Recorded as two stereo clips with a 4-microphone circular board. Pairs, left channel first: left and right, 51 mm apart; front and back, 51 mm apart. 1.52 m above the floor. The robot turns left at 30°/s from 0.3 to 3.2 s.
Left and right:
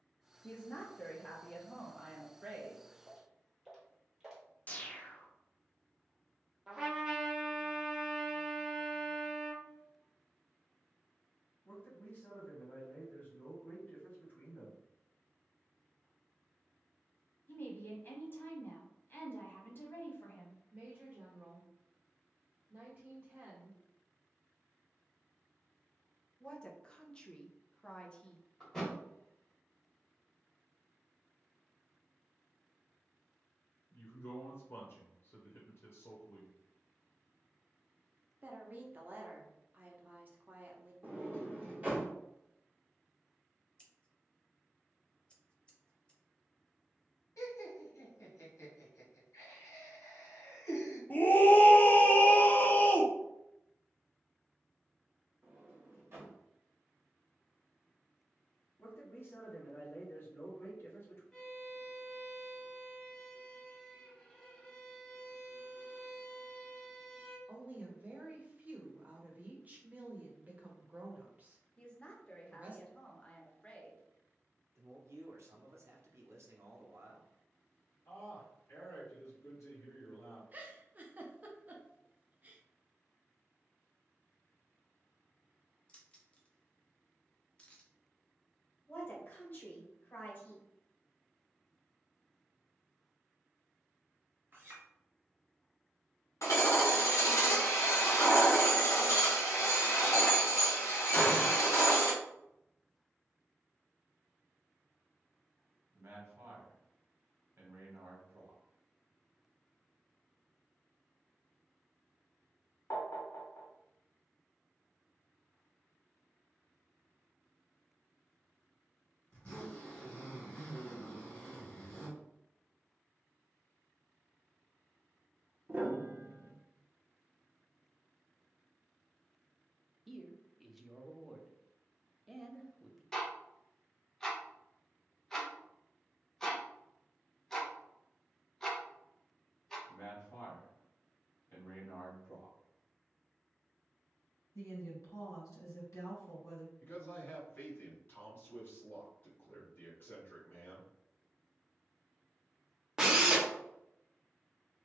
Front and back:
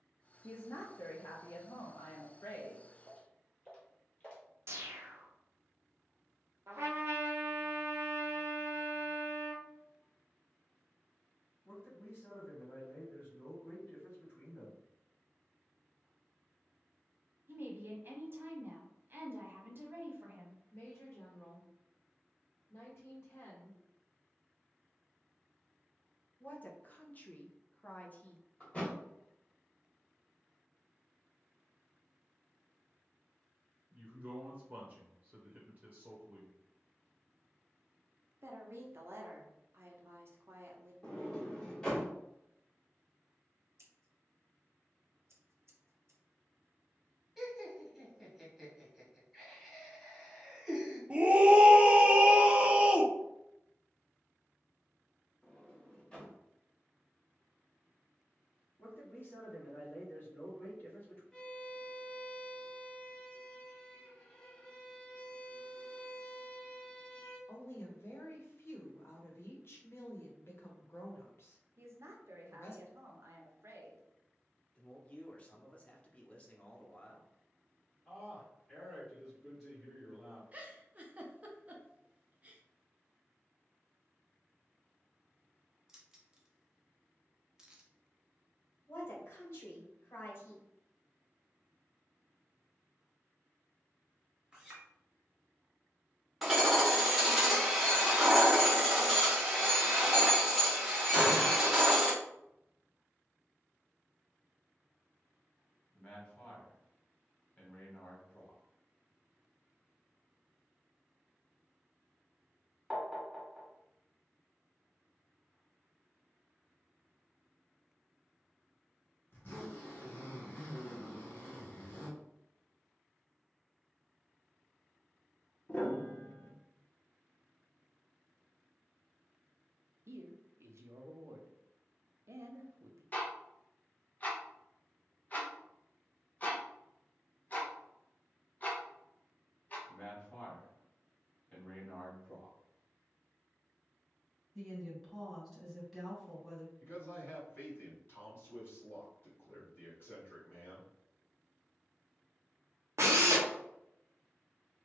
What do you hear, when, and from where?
0.4 s a woman speaking: 35° left, 0.5 m; by 2.8 s 40° right, 0.5 m
3.1 s footsteps: 40° left, 1.6 m; by 4.4 s 25° right, 1.7 m
4.7 s a whoosh: 150° left, 0.5 m
6.7 s a trumpet: 170° right, 0.7 m
11.7 s a man speaking: 35° left, 1.9 m
17.5 s a woman speaking: 135° left, 0.9 m
20.7 s a woman speaking: 35° right, 0.8 m
26.4 s a woman speaking: 25° left, 0.5 m
28.6 s a thud: 15° left, 1.4 m
33.9 s a man speaking: 115° left, 0.8 m
38.4 s a woman speaking: 145° right, 0.7 m
41.0 s a sliding door: 65° right, 1.3 m
43.8 s scissors: 160° left, 0.8 m
47.4 s laughter: 90° left, 1.5 m
51.1 s a scream: 120° left, 0.5 m
55.4 s a sliding door: 65° right, 1.3 m
58.8 s a man speaking: 45° left, 1.3 m
61.3 s a violin: 40° left, 0.7 m
67.5 s a woman speaking: 35° right, 0.9 m
71.8 s a woman speaking: 155° left, 0.6 m
74.8 s a man speaking: 65° right, 0.8 m
78.0 s a man speaking: 75° left, 1.4 m
80.5 s a giggle: 130° right, 0.5 m
85.9 s keys jangling: 115° left, 0.7 m
88.9 s a woman speaking: 35° left, 1.7 m
94.5 s a clink: 110° right, 1.1 m
96.4 s hammering: 90° left, 1.1 m
101.1 s a gunshot: 105° left, 0.9 m
105.9 s a man speaking: 60° right, 1.2 m
112.9 s tapping: 90° left, 0.7 m
119.3 s a zipper: 25° left, 2.0 m
125.7 s a piano: 50° right, 0.8 m
130.1 s a man speaking: straight behind, 0.5 m
133.1 s ticking: 15° left, 0.7 m
139.9 s a man speaking: 65° left, 1.6 m
144.6 s a woman speaking: 85° left, 1.7 m
146.8 s a man speaking: 40° left, 1.7 m
153.0 s a drill: 170° right, 0.8 m